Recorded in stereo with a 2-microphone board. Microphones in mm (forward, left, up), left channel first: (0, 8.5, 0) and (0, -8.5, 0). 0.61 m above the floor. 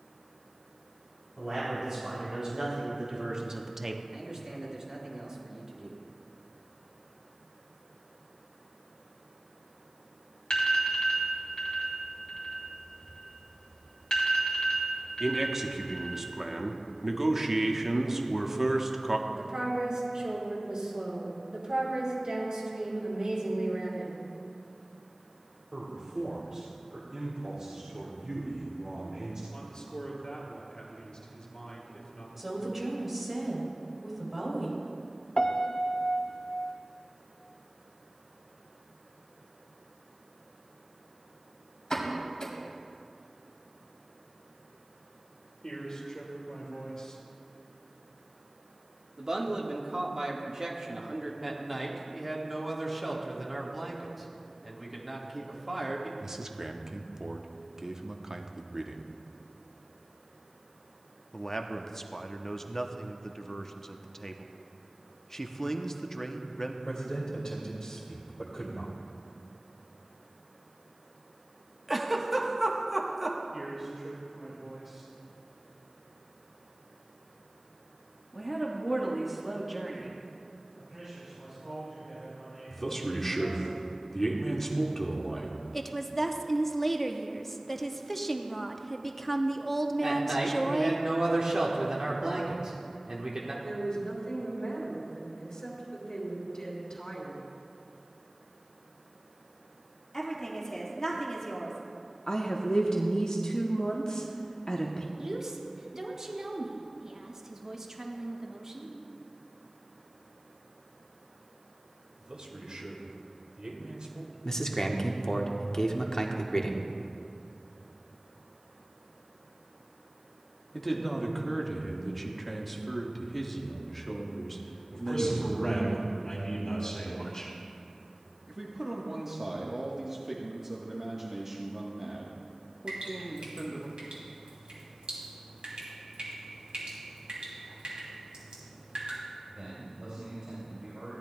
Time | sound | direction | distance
1.4 | a man speaking | 40° right (ahead or behind) | 3 m
4.1 | a man speaking | 50° right (ahead or behind) | 2 m
10.5 | an alarm | 60° left (ahead or behind) | 2.5 m
15.2 | a man speaking | 25° right (ahead or behind) | 0.8 m
19.3 | a woman speaking | 60° right (ahead or behind) | 2.5 m
25.7 | a man speaking | 60° right (ahead or behind) | 2 m
29.5 | a man speaking | 55° left (ahead or behind) | 2 m
32.4 | a woman speaking | 20° right (ahead or behind) | 3 m
35.4 | a piano | 50° left (ahead or behind) | 0.5 m
41.9 | a pop | 40° left (ahead or behind) | 2.5 m
45.6 | a man speaking | 45° left (ahead or behind) | 2.0 m
49.2 | a man speaking | 45° right (ahead or behind) | 1.2 m
51.4 | a man speaking | 5° right (ahead or behind) | 1.3 m
56.2 | a man speaking | 30° right (ahead or behind) | 0.7 m
61.3 | a man speaking | 20° left (ahead or behind) | 0.6 m
66.8 | a man speaking | 40° left (ahead or behind) | 2.5 m
71.9 | a giggle | 15° right (ahead or behind) | 0.9 m
73.5 | a man speaking | 15° right (ahead or behind) | 1.5 m
78.3 | a woman speaking | 10° right (ahead or behind) | 1.0 m
80.8 | a man speaking | 35° right (ahead or behind) | 4 m
82.7 | a man speaking | 15° left (ahead or behind) | 1.3 m
85.7 | a woman speaking | 10° left (ahead or behind) | 0.6 m
90.0 | a man speaking | 55° right (ahead or behind) | 1.1 m
93.6 | a woman speaking | 60° left (ahead or behind) | 3 m
100.1 | a woman speaking | 25° left (ahead or behind) | 1.3 m
102.3 | a woman speaking | 40° left (ahead or behind) | 0.8 m
105.2 | a woman speaking | 30° right (ahead or behind) | 1.0 m
112.2 | a man speaking | 65° right (ahead or behind) | 1.7 m
114.5 | a man speaking | 40° left (ahead or behind) | 1.0 m
120.7 | a man speaking | centre (ahead or behind) | 1.2 m
124.9 | a man speaking | 35° left (ahead or behind) | 3.5 m
128.5 | a man speaking | 30° right (ahead or behind) | 1.0 m
132.9 | dripping | 85° right | 3 m
139.5 | a man speaking | 60° right (ahead or behind) | 3.5 m